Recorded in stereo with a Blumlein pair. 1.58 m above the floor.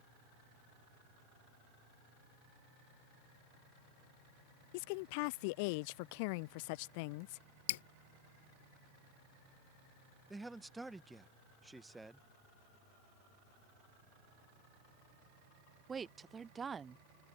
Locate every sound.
4.7 s a woman speaking: 45° left
7.7 s dripping: 55° left
10.3 s a man speaking: 5° right
15.9 s a woman speaking: 20° right